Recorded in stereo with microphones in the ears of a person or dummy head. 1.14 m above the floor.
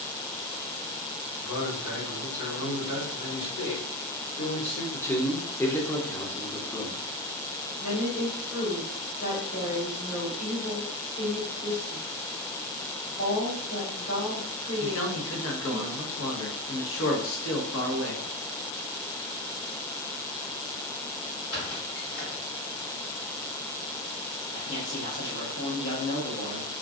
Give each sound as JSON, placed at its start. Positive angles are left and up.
{"t": 1.4, "sound": "a man speaking", "side_deg": 60, "distance_m": 1.3}
{"t": 4.9, "sound": "a man speaking", "side_deg": 10, "distance_m": 0.5}
{"t": 7.8, "sound": "a woman speaking", "side_deg": 40, "distance_m": 1.5}
{"t": 14.8, "sound": "a man speaking", "side_deg": 70, "distance_m": 0.8}
{"t": 21.5, "sound": "a squeak", "side_deg": 60, "distance_m": 1.9}
{"t": 24.5, "sound": "a man speaking", "side_deg": 50, "distance_m": 1.2}